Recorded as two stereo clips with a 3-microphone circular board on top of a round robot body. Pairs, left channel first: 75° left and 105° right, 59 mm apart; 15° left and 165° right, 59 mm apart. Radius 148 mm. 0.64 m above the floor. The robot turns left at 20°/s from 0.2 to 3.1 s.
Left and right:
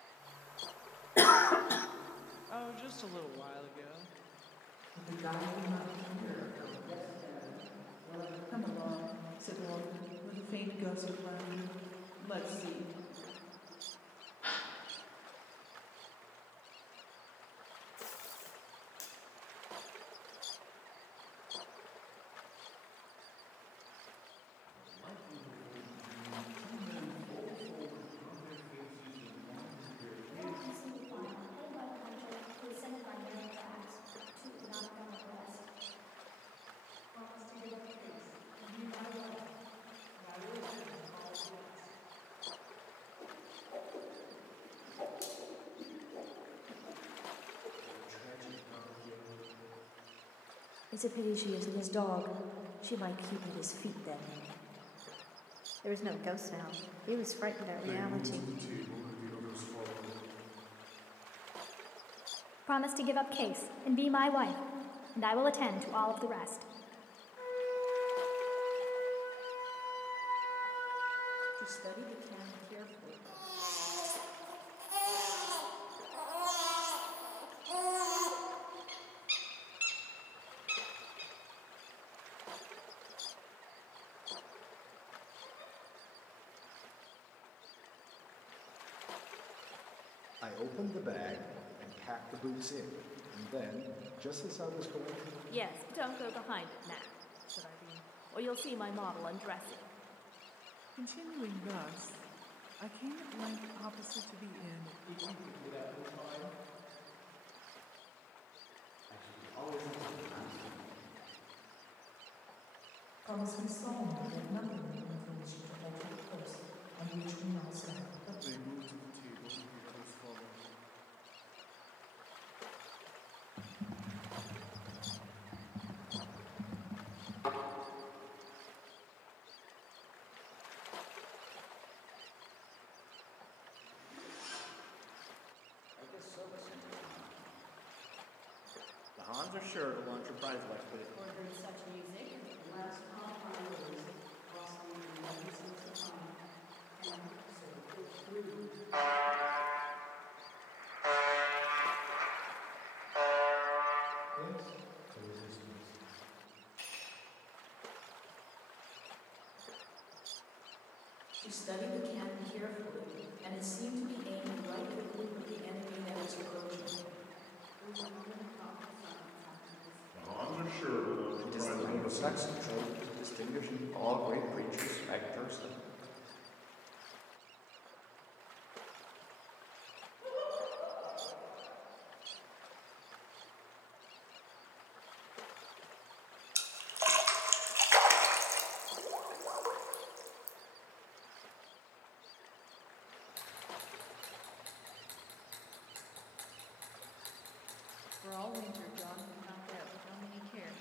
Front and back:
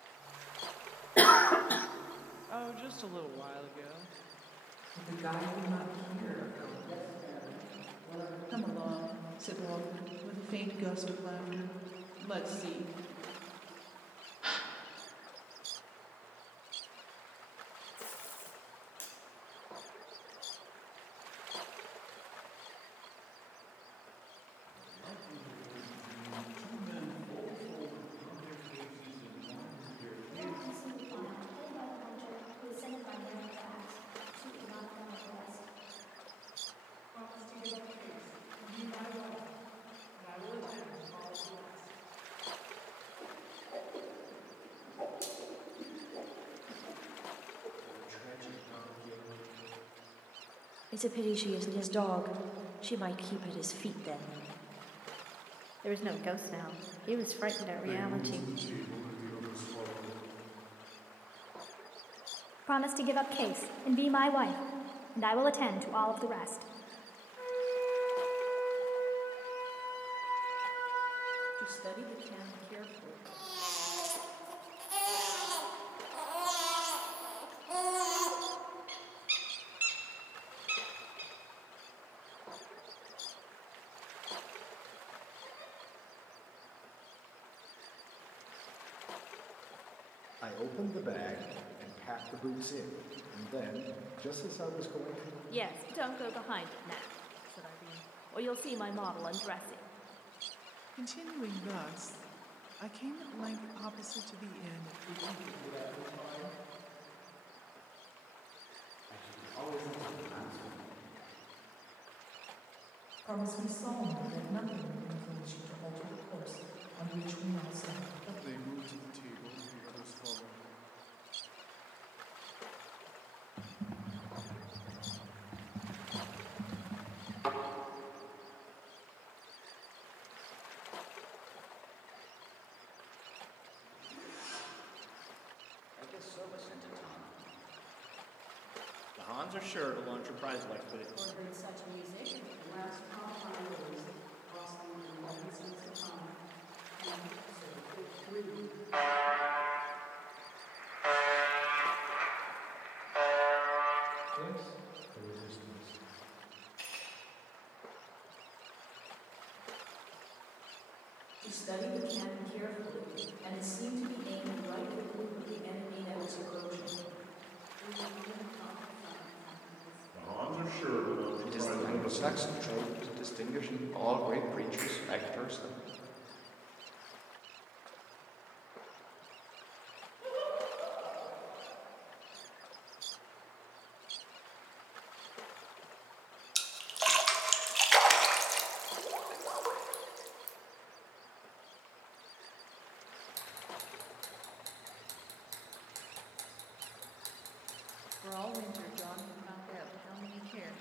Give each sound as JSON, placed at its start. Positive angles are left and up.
{"t": 1.2, "sound": "a cough", "azimuth_deg": 65, "distance_m": 0.6}
{"t": 2.5, "sound": "a woman speaking", "azimuth_deg": 150, "distance_m": 0.6}
{"t": 5.0, "sound": "a woman speaking", "azimuth_deg": 75, "distance_m": 3.0}
{"t": 6.9, "sound": "a man speaking", "azimuth_deg": -25, "distance_m": 3.5}
{"t": 8.5, "sound": "a woman speaking", "azimuth_deg": 120, "distance_m": 1.5}
{"t": 14.4, "sound": "a gasp", "azimuth_deg": 125, "distance_m": 1.3}
{"t": 18.0, "sound": "tape being pulled", "azimuth_deg": 65, "distance_m": 1.5}
{"t": 24.6, "sound": "a man speaking", "azimuth_deg": 20, "distance_m": 3.5}
{"t": 30.3, "sound": "a woman speaking", "azimuth_deg": -45, "distance_m": 4.5}
{"t": 37.1, "sound": "a woman speaking", "azimuth_deg": 85, "distance_m": 3.5}
{"t": 43.2, "sound": "a whoosh", "azimuth_deg": 50, "distance_m": 3.0}
{"t": 47.8, "sound": "a man speaking", "azimuth_deg": 55, "distance_m": 2.5}
{"t": 50.9, "sound": "a woman speaking", "azimuth_deg": 95, "distance_m": 0.9}
{"t": 55.8, "sound": "a woman speaking", "azimuth_deg": -110, "distance_m": 0.8}
{"t": 57.8, "sound": "a man speaking", "azimuth_deg": -55, "distance_m": 1.8}
{"t": 62.7, "sound": "a woman speaking", "azimuth_deg": 45, "distance_m": 0.6}
{"t": 67.4, "sound": "a flute", "azimuth_deg": 60, "distance_m": 4.5}
{"t": 71.6, "sound": "a woman speaking", "azimuth_deg": -105, "distance_m": 0.9}
{"t": 73.2, "sound": "a baby crying", "azimuth_deg": -75, "distance_m": 1.4}
{"t": 78.9, "sound": "a bird", "azimuth_deg": -135, "distance_m": 1.3}
{"t": 85.4, "sound": "a giggle", "azimuth_deg": 50, "distance_m": 1.0}
{"t": 90.4, "sound": "a man speaking", "azimuth_deg": -40, "distance_m": 1.1}
{"t": 95.5, "sound": "a woman speaking", "azimuth_deg": 50, "distance_m": 0.7}
{"t": 101.0, "sound": "a woman speaking", "azimuth_deg": -75, "distance_m": 0.6}
{"t": 105.0, "sound": "a woman speaking", "azimuth_deg": 25, "distance_m": 3.5}
{"t": 109.1, "sound": "a man speaking", "azimuth_deg": 60, "distance_m": 1.8}
{"t": 113.2, "sound": "a woman speaking", "azimuth_deg": 85, "distance_m": 2.5}
{"t": 118.4, "sound": "a man speaking", "azimuth_deg": 85, "distance_m": 1.1}
{"t": 123.6, "sound": "typing on a keyboard", "azimuth_deg": -105, "distance_m": 0.5}
{"t": 127.4, "sound": "a thud", "azimuth_deg": 95, "distance_m": 1.7}
{"t": 133.8, "sound": "a zipper", "azimuth_deg": -10, "distance_m": 2.5}
{"t": 136.0, "sound": "a man speaking", "azimuth_deg": 90, "distance_m": 1.9}
{"t": 139.2, "sound": "a man speaking", "azimuth_deg": -80, "distance_m": 1.0}
{"t": 141.2, "sound": "a woman speaking", "azimuth_deg": -160, "distance_m": 1.8}
{"t": 142.6, "sound": "a woman speaking", "azimuth_deg": 90, "distance_m": 3.5}
{"t": 148.9, "sound": "a buzzer", "azimuth_deg": -90, "distance_m": 0.8}
{"t": 154.3, "sound": "a man speaking", "azimuth_deg": 85, "distance_m": 3.0}
{"t": 156.8, "sound": "cutlery clinking", "azimuth_deg": 30, "distance_m": 4.0}
{"t": 161.4, "sound": "a woman speaking", "azimuth_deg": -10, "distance_m": 3.5}
{"t": 167.8, "sound": "a woman speaking", "azimuth_deg": -45, "distance_m": 2.0}
{"t": 170.1, "sound": "a man speaking", "azimuth_deg": -170, "distance_m": 2.0}
{"t": 171.4, "sound": "a man speaking", "azimuth_deg": 90, "distance_m": 1.6}
{"t": 174.8, "sound": "a finger snap", "azimuth_deg": -30, "distance_m": 3.5}
{"t": 180.2, "sound": "laughter", "azimuth_deg": 75, "distance_m": 4.5}
{"t": 186.6, "sound": "a splash", "azimuth_deg": -70, "distance_m": 0.7}
{"t": 193.4, "sound": "ticking", "azimuth_deg": -170, "distance_m": 0.6}
{"t": 198.2, "sound": "a woman speaking", "azimuth_deg": 130, "distance_m": 1.2}